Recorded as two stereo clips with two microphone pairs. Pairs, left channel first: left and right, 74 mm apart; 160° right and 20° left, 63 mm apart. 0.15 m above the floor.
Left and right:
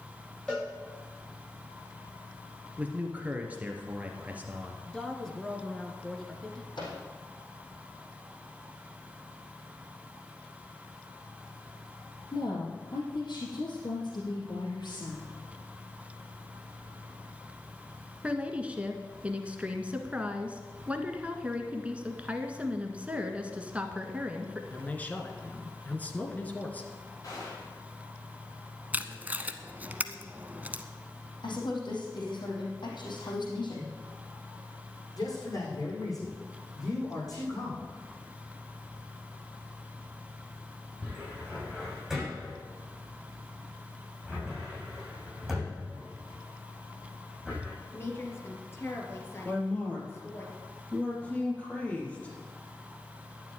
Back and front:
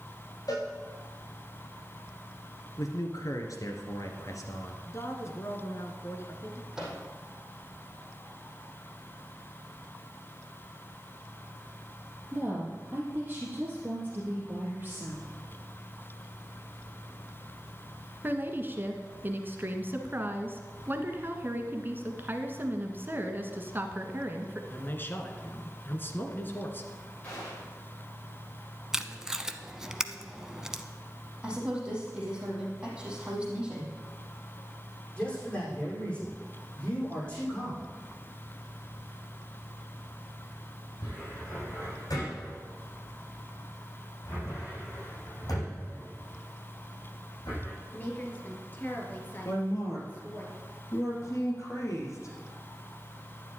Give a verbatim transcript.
With new courage, therefore, I pressed on. Dawn was whirled around forty or fifty feet. No, I think she just wants to be by herself. Her ladyship, in extreme surprise, wondered how Harry could be so tiresome and absurd as to stop her errand for... And they shot at him and smote his horse. I suppose this is a sort of infectious hallucination. Just for that very reason, you are too calm. Matron's been terribly excited. Why, Mark, you are clean crazed.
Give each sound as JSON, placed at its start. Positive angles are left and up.
{"t": 0.5, "sound": "a cowbell", "azimuth_deg": 175, "distance_m": 6.0}
{"t": 2.8, "sound": "a man speaking", "azimuth_deg": -155, "distance_m": 2.5}
{"t": 4.9, "sound": "a woman speaking", "azimuth_deg": 170, "distance_m": 2.0}
{"t": 6.8, "sound": "a microwave", "azimuth_deg": 100, "distance_m": 5.0}
{"t": 12.3, "sound": "a woman speaking", "azimuth_deg": 80, "distance_m": 4.0}
{"t": 18.2, "sound": "a woman speaking", "azimuth_deg": -25, "distance_m": 1.7}
{"t": 24.7, "sound": "a man speaking", "azimuth_deg": 155, "distance_m": 1.9}
{"t": 27.2, "sound": "a gunshot", "azimuth_deg": 135, "distance_m": 8.5}
{"t": 28.9, "sound": "tape being pulled", "azimuth_deg": -55, "distance_m": 0.8}
{"t": 31.4, "sound": "a woman speaking", "azimuth_deg": 95, "distance_m": 5.0}
{"t": 35.2, "sound": "a man speaking", "azimuth_deg": 130, "distance_m": 7.5}
{"t": 41.0, "sound": "a cupboard door", "azimuth_deg": 180, "distance_m": 7.0}
{"t": 47.9, "sound": "a woman speaking", "azimuth_deg": 145, "distance_m": 3.5}
{"t": 49.5, "sound": "a woman speaking", "azimuth_deg": 165, "distance_m": 4.0}